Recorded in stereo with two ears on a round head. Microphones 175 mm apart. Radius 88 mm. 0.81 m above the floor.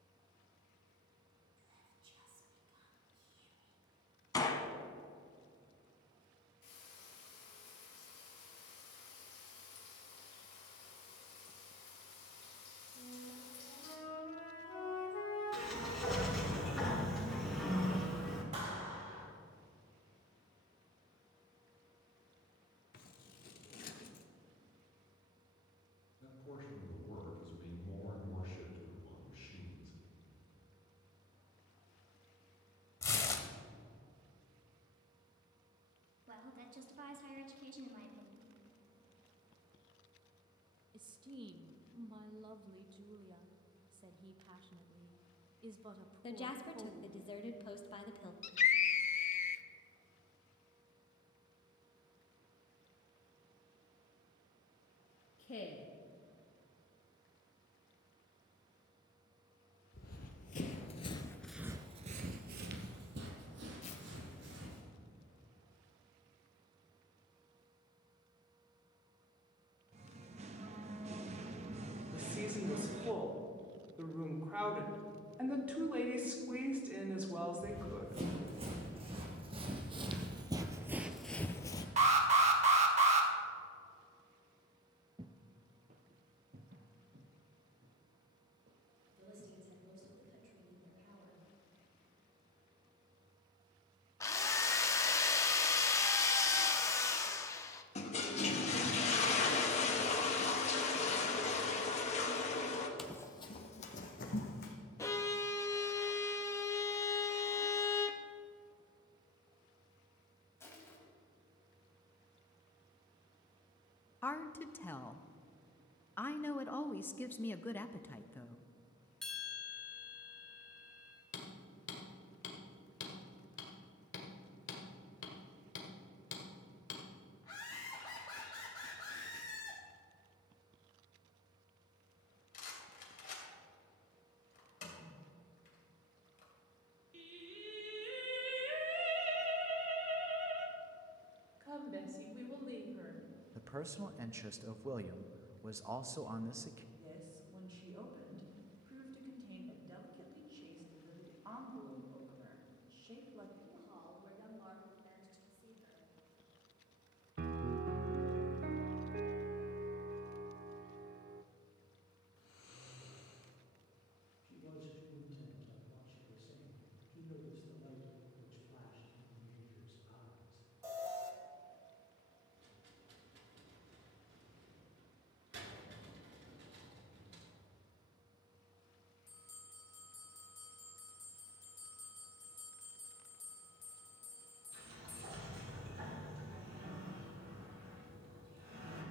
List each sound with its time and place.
1.6 s whispering: 25° right (ahead or behind), 2.5 m
4.3 s a gunshot: 20° left (ahead or behind), 1.0 m
6.6 s frying: 65° left (ahead or behind), 4 m
12.9 s a flute: 50° left (ahead or behind), 3 m
15.5 s a sliding door: centre (ahead or behind), 5.5 m
18.5 s a clap: 40° right (ahead or behind), 4 m
22.9 s scissors: 50° left (ahead or behind), 1.2 m
26.2 s a man speaking: 30° left (ahead or behind), 3.5 m
33.0 s tearing paper: 15° left (ahead or behind), 1.0 m
36.3 s a woman speaking: 45° right (ahead or behind), 1.6 m
40.9 s a woman speaking: 25° right (ahead or behind), 0.7 m
46.2 s a woman speaking: 25° left (ahead or behind), 0.9 m
48.4 s a scream: 40° left (ahead or behind), 0.6 m
55.4 s a woman speaking: 40° left (ahead or behind), 0.9 m
59.9 s running footsteps: 55° left (ahead or behind), 1.9 m; by 64.8 s 65° right (ahead or behind), 3.5 m
63.8 s tearing paper: 40° left (ahead or behind), 1.8 m
69.9 s singing: 35° right (ahead or behind), 0.6 m
72.1 s a woman speaking: 10° right (ahead or behind), 1.8 m
77.6 s running footsteps: 35° right (ahead or behind), 3.5 m; by 81.9 s 20° left (ahead or behind), 1.0 m
82.0 s an alarm: 40° right (ahead or behind), 1.5 m
85.2 s footsteps: 25° right (ahead or behind), 0.8 m; by 90.1 s 60° right (ahead or behind), 3.5 m
89.1 s a woman speaking: 50° right (ahead or behind), 5 m
94.2 s a drill: 15° left (ahead or behind), 0.7 m
98.0 s a toilet flushing: 35° left (ahead or behind), 1.2 m
103.0 s running footsteps: centre (ahead or behind), 1.0 m; by 104.7 s 55° left (ahead or behind), 2.5 m
105.0 s a violin: 15° left (ahead or behind), 0.7 m
110.6 s crushing: 15° left (ahead or behind), 2.5 m
114.2 s a woman speaking: 10° left (ahead or behind), 0.5 m
119.2 s a bell: 5° left (ahead or behind), 2 m
121.3 s hammering: 65° left (ahead or behind), 1.7 m
127.4 s laughter: 20° left (ahead or behind), 1.3 m
132.5 s a rattle: 45° left (ahead or behind), 2.5 m
137.1 s singing: 35° right (ahead or behind), 1.7 m
141.6 s a woman speaking: 20° right (ahead or behind), 2 m
143.6 s a man speaking: 15° right (ahead or behind), 0.5 m
146.9 s a woman speaking: 25° right (ahead or behind), 2 m
153.6 s a woman speaking: 25° right (ahead or behind), 3 m
157.4 s a piano: 55° right (ahead or behind), 0.5 m
162.4 s snoring: 85° left, 2.5 m
164.4 s a man speaking: 50° left (ahead or behind), 4 m
170.8 s an alarm: 15° right (ahead or behind), 1.6 m
172.6 s a rattle: 65° right (ahead or behind), 2 m
179.3 s a bell: 20° left (ahead or behind), 4 m
184.7 s a sliding door: 55° right (ahead or behind), 5 m